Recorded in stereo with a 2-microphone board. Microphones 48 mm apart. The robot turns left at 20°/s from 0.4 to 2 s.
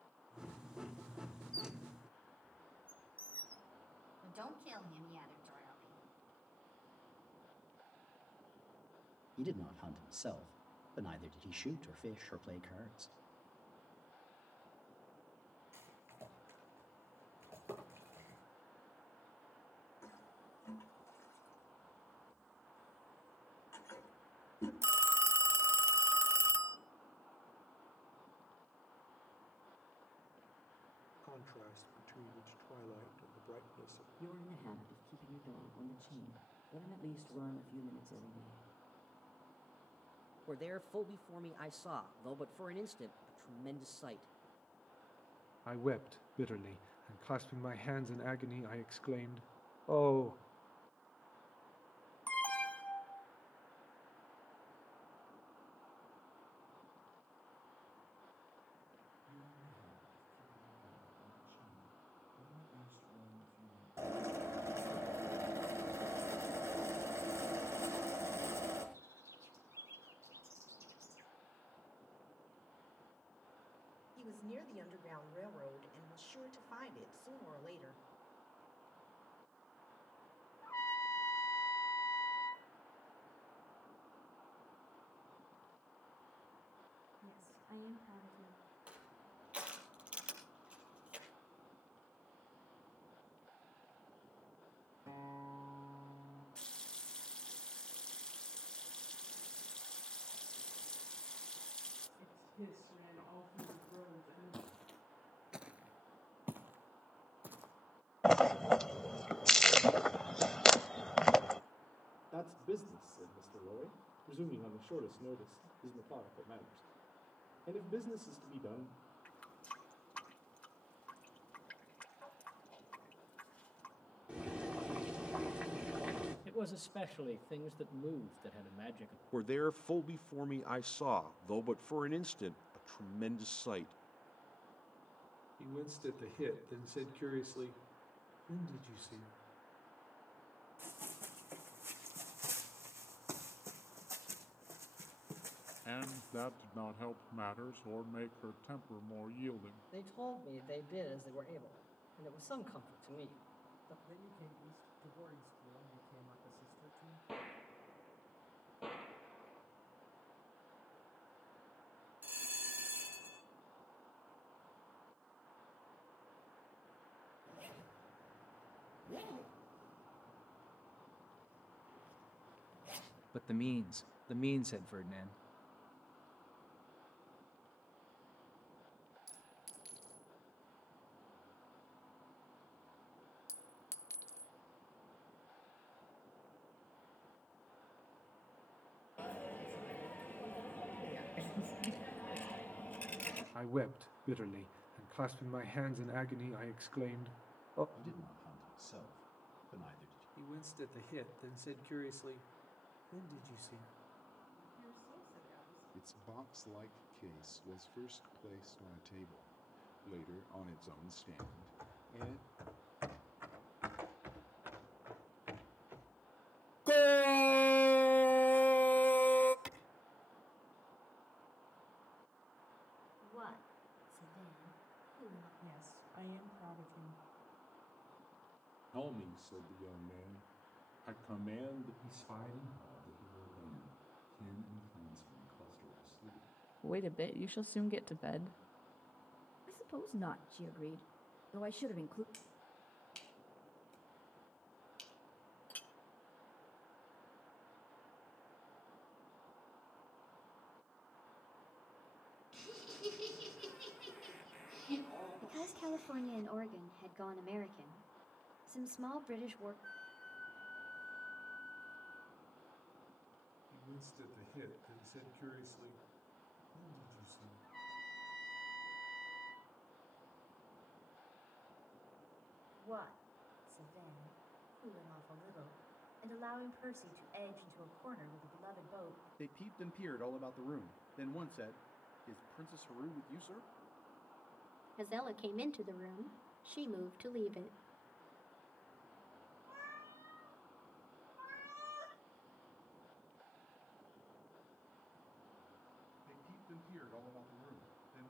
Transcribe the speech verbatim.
Well, don't kill him, he added dryly. He did not hunt himself, but neither did he shoot or fish or play cards. Contrast between its twilight and the brightness of... You're in the habit of keeping your dog on the chain. Let him at least run a few minutes every day. For there, full before me, I saw, though but for an instant, a tremendous sight. I wept bitterly, and clasping my hands in agony, I exclaimed, "Oh!" He was near the Underground Railroad and was sure to find it sooner or later. Yes, I am proud of you. It's history and all through the grove and That's business, said Mister Lorry, resuming on the shortest notice his methodical manners. And if business is to be done, it was especially things that moved that had a magic. For there, full before me, I saw, though but for an instant, a tremendous sight. He winced at the hit, then said curiously, "When did you see it?" And that did not help matters or make her temper more yielding. They told me they did as they were able, and it was some comfort to me. But then you came east to Warringsfield and became like a sister to me. But the means, the means, said Ferdinand. I wept bitterly, and clasping my hands in agony, I exclaimed, "Oh!" He did not hunt himself, but neither did he. He winced at the hit, then said curiously, "When did you see it?" Its box-like case was first placed on a table, later on its own stand, and What? said Van. Yes, I am proud of him. "Tell me," said the young man, "I command the peace fighting of the hero land, kin and clansmen cluster asleep." Wait a bit, you shall soon get to bed. I suppose not, she agreed, though I should have included... Because California and Oregon had gone American, some small British work... He winced at the hit and said curiously, "When did you see it?" "What?" said Van, cooling off a little, and allowing Percy to edge into a corner with the beloved boat. They peeped and peered all about the room. Then one said, "Is Princess Haru with you, sir?" As Ella came into the room, she moved to leave it. They peeped and peered all about the room. Then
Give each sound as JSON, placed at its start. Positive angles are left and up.
{"t": 1.5, "sound": "a squeak", "side_deg": 20, "distance_m": 1.2}
{"t": 4.2, "sound": "a woman speaking", "side_deg": -30, "distance_m": 5.0}
{"t": 9.4, "sound": "a man speaking", "side_deg": -15, "distance_m": 1.5}
{"t": 15.7, "sound": "a rattle", "side_deg": -65, "distance_m": 6.5}
{"t": 20.0, "sound": "a toilet flushing", "side_deg": 80, "distance_m": 2.5}
{"t": 24.8, "sound": "a phone ringing", "side_deg": -65, "distance_m": 0.7}
{"t": 31.2, "sound": "a man speaking", "side_deg": 80, "distance_m": 1.7}
{"t": 34.2, "sound": "a man speaking", "side_deg": 20, "distance_m": 3.5}
{"t": 40.5, "sound": "a man speaking", "side_deg": -5, "distance_m": 0.6}
{"t": 45.7, "sound": "a man speaking", "side_deg": 25, "distance_m": 0.6}
{"t": 52.3, "sound": "an alarm", "side_deg": 35, "distance_m": 1.1}
{"t": 59.3, "sound": "a man speaking", "side_deg": -50, "distance_m": 9.5}
{"t": 64.0, "sound": "a drill", "side_deg": -75, "distance_m": 6.0}
{"t": 68.9, "sound": "a bird", "side_deg": -85, "distance_m": 6.0}
{"t": 74.2, "sound": "a woman speaking", "side_deg": 5, "distance_m": 3.0}
{"t": 80.6, "sound": "a trumpet", "side_deg": 75, "distance_m": 2.0}
{"t": 87.2, "sound": "a woman speaking", "side_deg": -80, "distance_m": 5.5}
{"t": 88.9, "sound": "crushing", "side_deg": -25, "distance_m": 5.0}
{"t": 95.1, "sound": "a guitar", "side_deg": -80, "distance_m": 5.5}
{"t": 96.5, "sound": "a running tap", "side_deg": 20, "distance_m": 0.8}
{"t": 102.2, "sound": "a woman speaking", "side_deg": -70, "distance_m": 9.5}
{"t": 103.6, "sound": "footsteps", "side_deg": 25, "distance_m": 3.0}
{"t": 108.2, "sound": "a splash", "side_deg": 10, "distance_m": 0.6}
{"t": 112.3, "sound": "a man speaking", "side_deg": -15, "distance_m": 2.0}
{"t": 119.2, "sound": "a running tap", "side_deg": 25, "distance_m": 2.0}
{"t": 124.3, "sound": "boiling", "side_deg": -25, "distance_m": 2.5}
{"t": 126.5, "sound": "a man speaking", "side_deg": 5, "distance_m": 1.2}
{"t": 129.3, "sound": "a man speaking", "side_deg": 20, "distance_m": 0.5}
{"t": 135.6, "sound": "a man speaking", "side_deg": -30, "distance_m": 2.5}
{"t": 140.8, "sound": "running footsteps", "side_deg": -50, "distance_m": 3.5}
{"t": 145.8, "sound": "a man speaking", "side_deg": 45, "distance_m": 0.6}
{"t": 149.9, "sound": "a man speaking", "side_deg": 50, "distance_m": 2.5}
{"t": 154.1, "sound": "a man speaking", "side_deg": -80, "distance_m": 5.0}
{"t": 157.3, "sound": "a gunshot", "side_deg": -10, "distance_m": 4.5}
{"t": 162.2, "sound": "a bell", "side_deg": -45, "distance_m": 6.5}
{"t": 167.5, "sound": "a zipper", "side_deg": -35, "distance_m": 5.0}
{"t": 173.3, "sound": "a man speaking", "side_deg": 20, "distance_m": 0.6}
{"t": 179.3, "sound": "a clink", "side_deg": 0, "distance_m": 9.5}
{"t": 183.5, "sound": "a clink", "side_deg": 70, "distance_m": 0.7}
{"t": 189.2, "sound": "a dropped coin", "side_deg": 30, "distance_m": 3.5}
{"t": 193.6, "sound": "a man speaking", "side_deg": -30, "distance_m": 0.9}
{"t": 197.9, "sound": "a man speaking", "side_deg": 5, "distance_m": 4.5}
{"t": 200.4, "sound": "a man speaking", "side_deg": 60, "distance_m": 1.3}
{"t": 204.6, "sound": "a woman speaking", "side_deg": -40, "distance_m": 9.5}
{"t": 205.9, "sound": "a man speaking", "side_deg": 15, "distance_m": 1.2}
{"t": 211.4, "sound": "running footsteps", "side_deg": -65, "distance_m": 1.7}
{"t": 216.9, "sound": "a shout", "side_deg": 40, "distance_m": 0.9}
{"t": 219.7, "sound": "a clap", "side_deg": -20, "distance_m": 3.5}
{"t": 223.2, "sound": "a woman speaking", "side_deg": -5, "distance_m": 6.0}
{"t": 225.6, "sound": "a woman speaking", "side_deg": -75, "distance_m": 4.0}
{"t": 228.9, "sound": "a man speaking", "side_deg": -5, "distance_m": 1.6}
{"t": 232.0, "sound": "a man speaking", "side_deg": -20, "distance_m": 8.0}
{"t": 236.8, "sound": "a woman speaking", "side_deg": 35, "distance_m": 0.6}
{"t": 239.7, "sound": "a woman speaking", "side_deg": 35, "distance_m": 0.8}
{"t": 242.3, "sound": "a finger snap", "side_deg": 15, "distance_m": 3.0}
{"t": 245.7, "sound": "a clink", "side_deg": 35, "distance_m": 0.7}
{"t": 252.5, "sound": "laughter", "side_deg": -5, "distance_m": 9.5}
{"t": 255.4, "sound": "a woman speaking", "side_deg": -20, "distance_m": 1.7}
{"t": 259.8, "sound": "a flute", "side_deg": 15, "distance_m": 1.7}
{"t": 263.7, "sound": "a man speaking", "side_deg": -75, "distance_m": 5.5}
{"t": 267.6, "sound": "a trumpet", "side_deg": 0, "distance_m": 4.0}
{"t": 272.7, "sound": "a woman speaking", "side_deg": -70, "distance_m": 3.5}
{"t": 279.4, "sound": "a man speaking", "side_deg": 30, "distance_m": 1.0}
{"t": 285.0, "sound": "a woman speaking", "side_deg": -30, "distance_m": 1.8}
{"t": 289.7, "sound": "a cat meowing", "side_deg": -85, "distance_m": 9.0}
{"t": 296.3, "sound": "a man speaking", "side_deg": -35, "distance_m": 4.0}